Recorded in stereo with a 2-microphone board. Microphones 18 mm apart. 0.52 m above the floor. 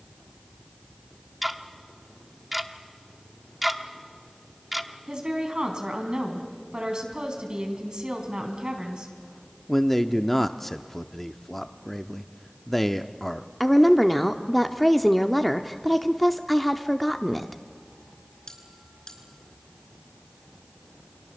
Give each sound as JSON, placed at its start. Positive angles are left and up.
{"t": 1.4, "sound": "ticking", "side_deg": -10, "distance_m": 1.0}
{"t": 5.1, "sound": "a woman speaking", "side_deg": -60, "distance_m": 3.5}
{"t": 9.7, "sound": "a man speaking", "side_deg": 10, "distance_m": 0.6}
{"t": 13.6, "sound": "a woman speaking", "side_deg": 5, "distance_m": 0.7}
{"t": 18.5, "sound": "a bell", "side_deg": 50, "distance_m": 4.5}